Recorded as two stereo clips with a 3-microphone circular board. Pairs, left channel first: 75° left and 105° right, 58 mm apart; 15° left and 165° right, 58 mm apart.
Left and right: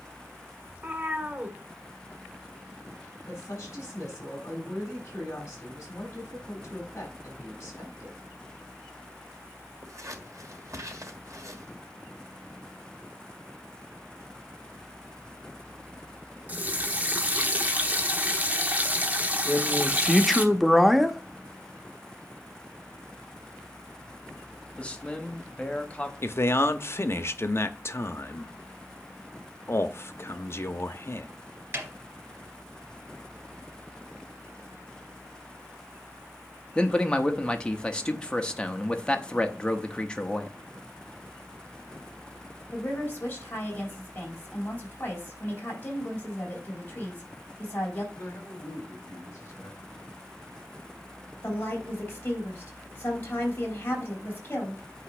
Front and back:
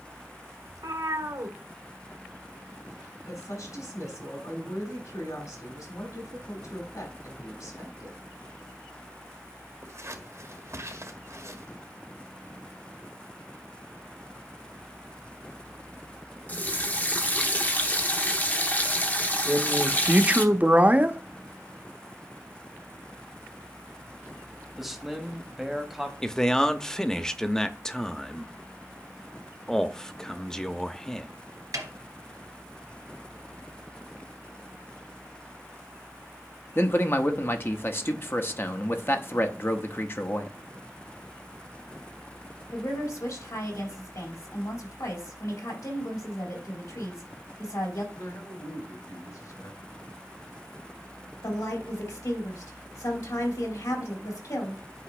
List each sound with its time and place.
0.7 s a cat meowing: 165° right, 1.2 m
3.2 s a woman speaking: 35° left, 5 m
9.8 s scissors: 130° right, 1.4 m
16.5 s a running tap: 45° right, 1.0 m
19.4 s a man speaking: 165° left, 0.8 m
24.8 s a man speaking: 115° left, 1.2 m
26.2 s a man speaking: 95° left, 0.7 m
31.7 s a snare drum: 150° right, 2.5 m
36.8 s a man speaking: 10° left, 0.9 m
42.7 s a woman speaking: 20° left, 3.5 m
48.1 s a man speaking: 25° left, 3.5 m
51.4 s a woman speaking: 20° left, 3.5 m